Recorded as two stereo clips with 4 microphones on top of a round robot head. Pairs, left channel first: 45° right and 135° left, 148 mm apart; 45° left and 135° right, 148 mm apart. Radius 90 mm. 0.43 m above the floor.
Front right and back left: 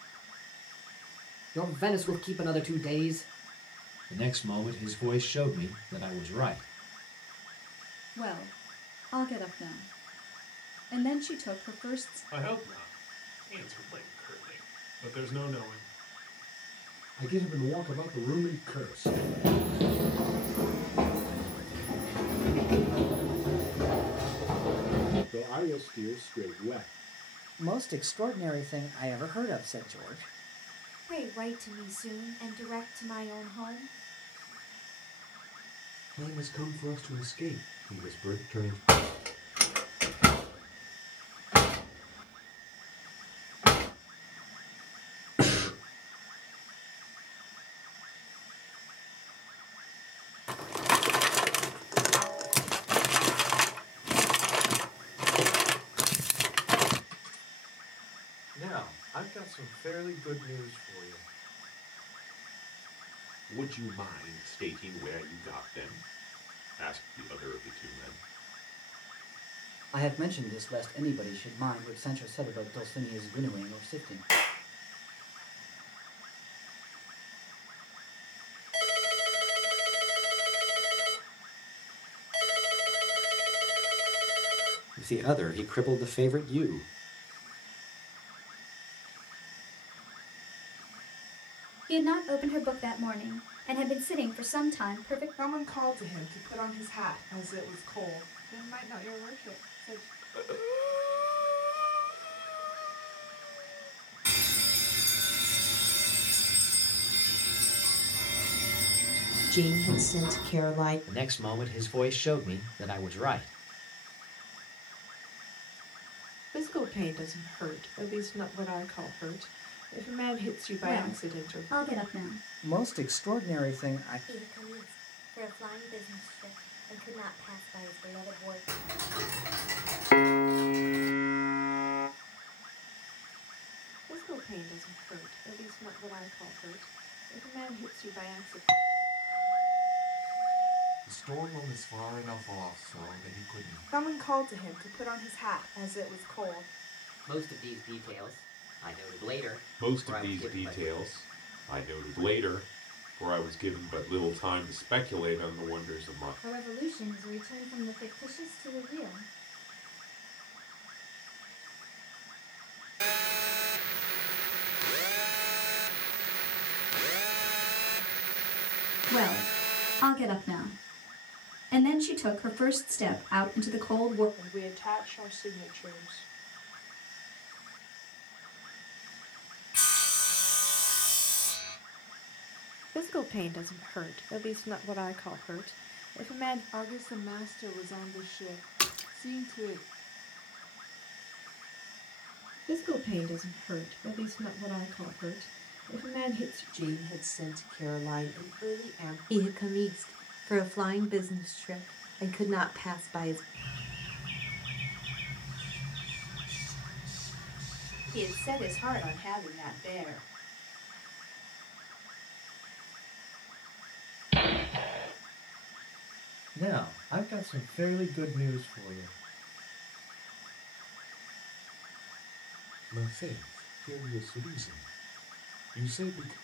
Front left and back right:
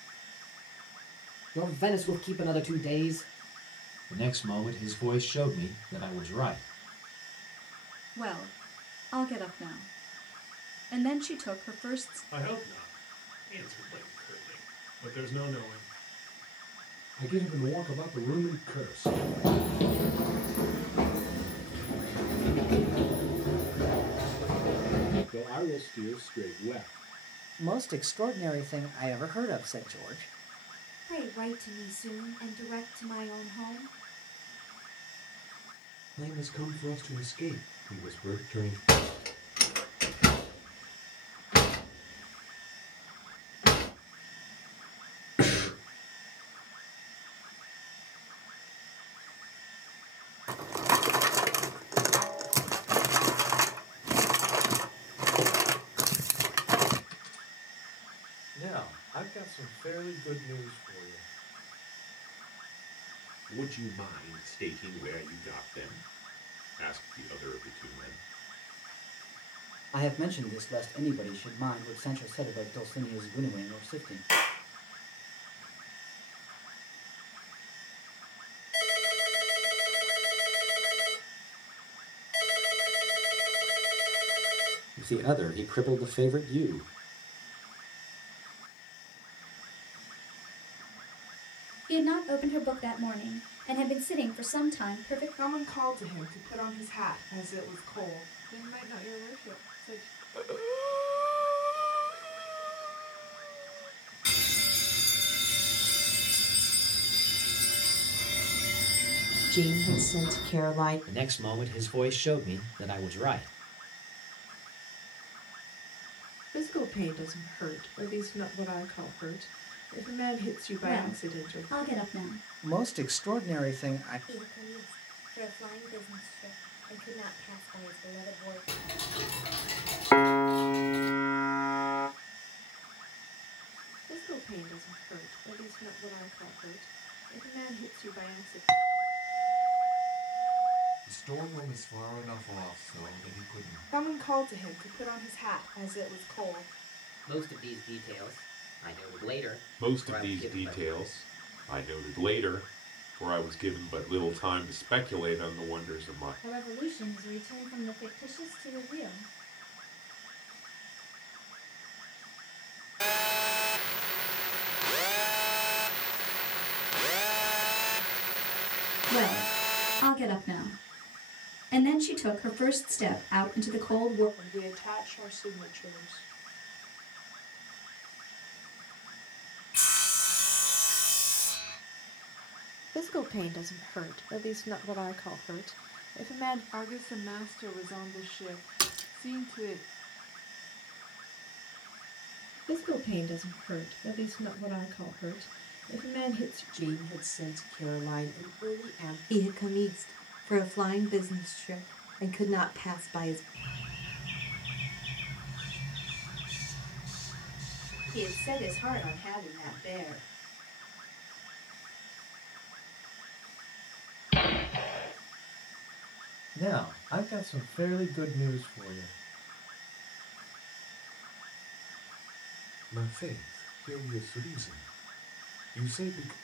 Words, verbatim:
Your Venice will keep another two days. The next moment his voice showed me that I was right. Well, I'll get up now. And then she took her first... I hope not, answered Lady Curly, but there's no knowing. I get up and walk about the room and curse. So I will steer straight west. Most extraordinary thing I ever heard of, said George. Pray write to me soon and direct to my own home. Time has come for us to escape, he whispered, turning to... Now, I've got some fairly good news for you. Would you mind stating where you got them? Asked the other of the two men. I have mentioned this lest anybody should mind what Sancho said about Dulcinea's winnowing or sifting. With the other, he crippled the favorite ewe. He had not opened her book that morning, and had been sitting for some time perfect. Someone called to him to put on his hat, as it was cold. Then might not your worship, said Jean had sent Caroline. The next moment his voice showed me that I was right. Physical pain doesn't hurt, or at least not what I call hurt. If a man hits you by no. accident or... I'll get up now. Most extraordinary thing I... He had come east for a flying business trip and could not pass by his beloved ward. Physical pain doesn't hurt, at least not what I call hurt. If a man hits you by accident... The storeroom is far enough off so that he couldn't... Someone called to him to put on his hat as it was cold. Most of these details... I noted later. Most of these details I noted later, for I was given but little time to speculate on the wonders of my... How evolution is a return from the fictitious to the real. Well, I'll get up now. And then she took her first step out into the cold world. We attach our signatures. Physical pain doesn't hurt, at least not what I call hurt. If a man... Argus the master was on the ship, seeing to it... Physical pain doesn't hurt, at least not what I call hurt. If a man hits... Jean had sent Caroline an early answer. He had come east for a flying business trip and could not pass by his... He had set his heart on having that bear. Now, I've got some fairly good news for you. My faith, here is the reason. You say because...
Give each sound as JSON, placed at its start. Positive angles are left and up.
{"t": 1.6, "sound": "a man speaking", "azimuth_deg": 55, "distance_m": 1.2}
{"t": 4.1, "sound": "a man speaking", "azimuth_deg": 90, "distance_m": 2.0}
{"t": 8.2, "sound": "a woman speaking", "azimuth_deg": -55, "distance_m": 1.1}
{"t": 12.3, "sound": "a woman speaking", "azimuth_deg": 45, "distance_m": 3.0}
{"t": 17.2, "sound": "a man speaking", "azimuth_deg": 30, "distance_m": 3.0}
{"t": 19.1, "sound": "running footsteps", "azimuth_deg": 145, "distance_m": 0.5}
{"t": 25.3, "sound": "a man speaking", "azimuth_deg": 60, "distance_m": 4.5}
{"t": 27.6, "sound": "a man speaking", "azimuth_deg": 180, "distance_m": 0.9}
{"t": 31.1, "sound": "a woman speaking", "azimuth_deg": 45, "distance_m": 1.8}
{"t": 36.2, "sound": "a man speaking", "azimuth_deg": 40, "distance_m": 4.0}
{"t": 38.9, "sound": "a door slam", "azimuth_deg": 55, "distance_m": 1.6}
{"t": 45.4, "sound": "breathing", "azimuth_deg": 65, "distance_m": 4.0}
{"t": 50.5, "sound": "a drawer", "azimuth_deg": -140, "distance_m": 0.5}
{"t": 57.1, "sound": "a dropped coin", "azimuth_deg": 55, "distance_m": 4.0}
{"t": 58.5, "sound": "a man speaking", "azimuth_deg": 40, "distance_m": 2.0}
{"t": 63.5, "sound": "a man speaking", "azimuth_deg": 50, "distance_m": 3.5}
{"t": 69.9, "sound": "a man speaking", "azimuth_deg": 75, "distance_m": 2.0}
{"t": 74.3, "sound": "a clap", "azimuth_deg": 15, "distance_m": 1.9}
{"t": 78.7, "sound": "a ringtone", "azimuth_deg": 55, "distance_m": 2.5}
{"t": 85.0, "sound": "a man speaking", "azimuth_deg": -135, "distance_m": 0.9}
{"t": 91.9, "sound": "a woman speaking", "azimuth_deg": 55, "distance_m": 2.0}
{"t": 95.4, "sound": "a woman speaking", "azimuth_deg": 60, "distance_m": 3.5}
{"t": 98.5, "sound": "a woman speaking", "azimuth_deg": 30, "distance_m": 3.0}
{"t": 100.2, "sound": "breathing", "azimuth_deg": -45, "distance_m": 0.5}
{"t": 104.2, "sound": "a bell", "azimuth_deg": 60, "distance_m": 2.0}
{"t": 109.5, "sound": "a woman speaking", "azimuth_deg": -5, "distance_m": 1.4}
{"t": 111.1, "sound": "a man speaking", "azimuth_deg": -125, "distance_m": 1.1}
{"t": 116.5, "sound": "a woman speaking", "azimuth_deg": 45, "distance_m": 3.0}
{"t": 120.8, "sound": "a woman speaking", "azimuth_deg": 65, "distance_m": 4.0}
{"t": 122.6, "sound": "a man speaking", "azimuth_deg": -50, "distance_m": 1.0}
{"t": 124.3, "sound": "a woman speaking", "azimuth_deg": 70, "distance_m": 2.0}
{"t": 128.7, "sound": "ticking", "azimuth_deg": 70, "distance_m": 0.8}
{"t": 130.1, "sound": "a piano", "azimuth_deg": -30, "distance_m": 0.5}
{"t": 134.1, "sound": "a woman speaking", "azimuth_deg": 50, "distance_m": 4.0}
{"t": 138.7, "sound": "a clink", "azimuth_deg": 165, "distance_m": 0.6}
{"t": 141.1, "sound": "a man speaking", "azimuth_deg": 40, "distance_m": 4.0}
{"t": 143.9, "sound": "a woman speaking", "azimuth_deg": 25, "distance_m": 1.9}
{"t": 147.3, "sound": "a man speaking", "azimuth_deg": 60, "distance_m": 4.5}
{"t": 149.8, "sound": "a man speaking", "azimuth_deg": 180, "distance_m": 1.4}
{"t": 156.4, "sound": "a woman speaking", "azimuth_deg": 65, "distance_m": 1.6}
{"t": 163.0, "sound": "a phone buzzing", "azimuth_deg": 135, "distance_m": 0.5}
{"t": 169.1, "sound": "a woman speaking", "azimuth_deg": 55, "distance_m": 3.5}
{"t": 174.4, "sound": "a woman speaking", "azimuth_deg": 30, "distance_m": 2.0}
{"t": 179.7, "sound": "sawing", "azimuth_deg": 15, "distance_m": 1.5}
{"t": 182.9, "sound": "a woman speaking", "azimuth_deg": 15, "distance_m": 0.8}
{"t": 186.7, "sound": "a woman speaking", "azimuth_deg": -25, "distance_m": 1.1}
{"t": 188.8, "sound": "a splash", "azimuth_deg": -120, "distance_m": 0.9}
{"t": 192.7, "sound": "a woman speaking", "azimuth_deg": 65, "distance_m": 4.0}
{"t": 196.7, "sound": "a woman speaking", "azimuth_deg": 60, "distance_m": 3.5}
{"t": 199.3, "sound": "a woman speaking", "azimuth_deg": 55, "distance_m": 1.4}
{"t": 203.5, "sound": "a bird", "azimuth_deg": 85, "distance_m": 2.0}
{"t": 208.1, "sound": "a woman speaking", "azimuth_deg": 40, "distance_m": 3.0}
{"t": 214.3, "sound": "a gunshot", "azimuth_deg": 85, "distance_m": 0.7}
{"t": 216.6, "sound": "a man speaking", "azimuth_deg": 90, "distance_m": 1.9}
{"t": 222.9, "sound": "a man speaking", "azimuth_deg": 115, "distance_m": 1.6}